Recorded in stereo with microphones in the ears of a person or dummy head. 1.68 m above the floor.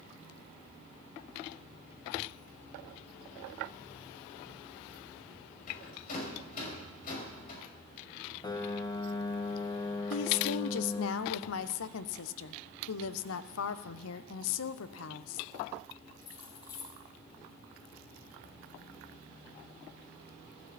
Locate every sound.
5.7 s a rattle: 35° left (ahead or behind), 6 m
8.4 s a piano: 30° left (ahead or behind), 1.6 m
10.1 s a woman speaking: 80° left, 1.1 m
16.2 s keys jangling: 15° left (ahead or behind), 5 m